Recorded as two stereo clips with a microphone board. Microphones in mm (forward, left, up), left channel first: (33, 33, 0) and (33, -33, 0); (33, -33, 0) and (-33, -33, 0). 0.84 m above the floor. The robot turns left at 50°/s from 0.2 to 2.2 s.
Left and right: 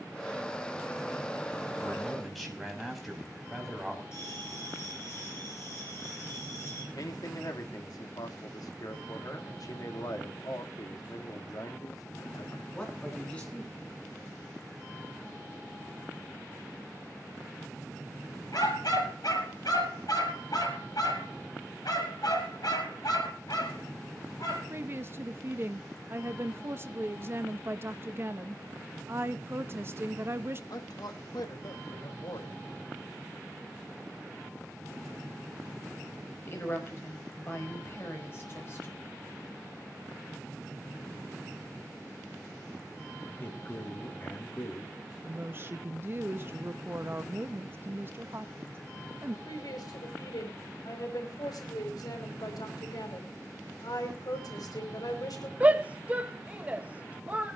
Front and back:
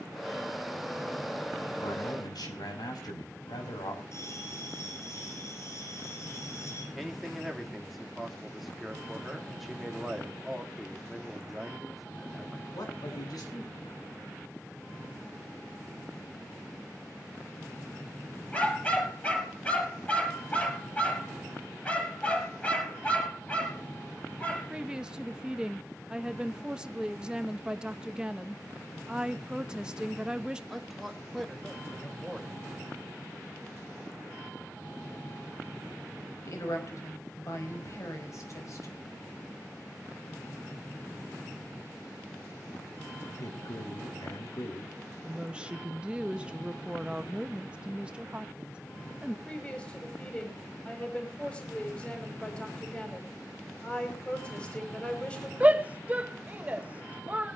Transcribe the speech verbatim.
For a moment, she ran after me, rather awkwardly. Anything and everything seemed possible to secure for her, and she made light of all occasions, many anxieties. What? What did you just do? Previous to the feeding, I had been forcibly examined by Doctor Gannon. I protesting that I wished... What? What? Wait a minute, I got bored. He interrupted him by an imperious gesture. It grew and grew. The most she can do is to report our movements to Mister Hopkins. And previous to the feeding, I had been forcibly examined by Doctor Gannon. I protesting that I wished to... Mister Penis! You're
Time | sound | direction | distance
1.8 | a man speaking | 20° left | 5.5 m
4.1 | a bell | 40° left | 9.5 m
7.0 | a man speaking | 90° left | 2 m
12.7 | a man speaking | 15° left | 7.5 m
18.5 | a dog barking | 70° left | 5.5 m
24.7 | a woman speaking | 110° right | 1.1 m
30.7 | a man speaking | 90° left | 3 m
36.5 | a woman speaking | 40° left | 5.5 m
43.4 | a man speaking | 30° left | 2.5 m
45.2 | a woman speaking | 115° right | 0.9 m
49.5 | a woman speaking | 75° left | 5.5 m
55.6 | a shout | 135° right | 1.1 m